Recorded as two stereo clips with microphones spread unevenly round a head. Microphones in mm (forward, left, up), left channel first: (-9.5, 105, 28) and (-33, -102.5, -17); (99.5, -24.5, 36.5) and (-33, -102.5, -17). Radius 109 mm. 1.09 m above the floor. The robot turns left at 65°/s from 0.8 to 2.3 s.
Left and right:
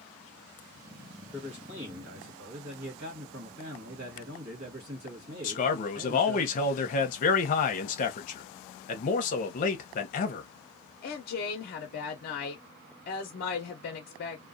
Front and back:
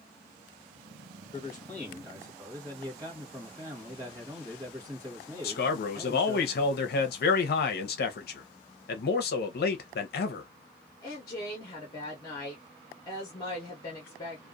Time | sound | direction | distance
1.3 | a man speaking | 25° right | 1.2 m
5.4 | a man speaking | 30° left | 0.8 m
11.0 | a woman speaking | 110° left | 0.7 m